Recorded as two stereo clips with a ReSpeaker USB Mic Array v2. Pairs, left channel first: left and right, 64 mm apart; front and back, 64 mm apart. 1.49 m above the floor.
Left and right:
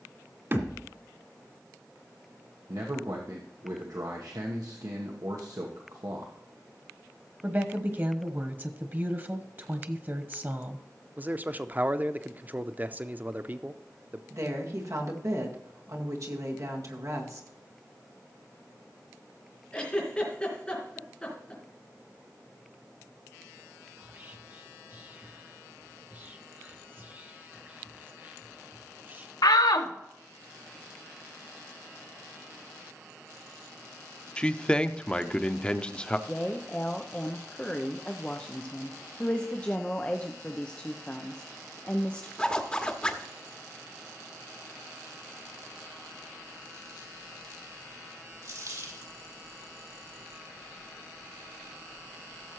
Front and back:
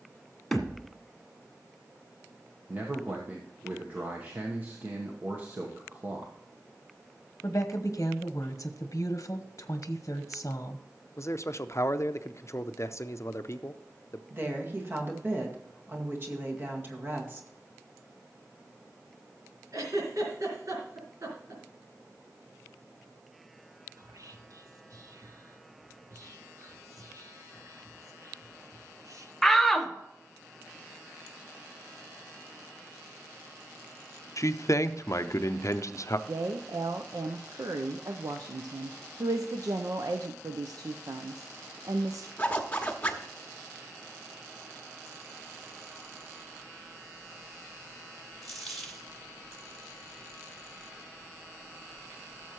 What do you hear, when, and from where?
0.5 s a thud: 85° right, 1.8 m
2.7 s a man speaking: 120° right, 1.2 m
7.4 s a woman speaking: 35° right, 0.9 m
11.2 s a man speaking: 30° right, 0.6 m
14.3 s a woman speaking: 125° right, 2.0 m
19.7 s a giggle: 160° left, 3.5 m
24.0 s whispering: 150° right, 1.4 m
29.4 s a shout: 85° left, 0.9 m
34.4 s a man speaking: 15° left, 0.5 m
36.3 s a woman speaking: 160° left, 0.7 m
42.4 s a zipper: 30° left, 1.0 m
48.4 s a dropped coin: 90° right, 2 m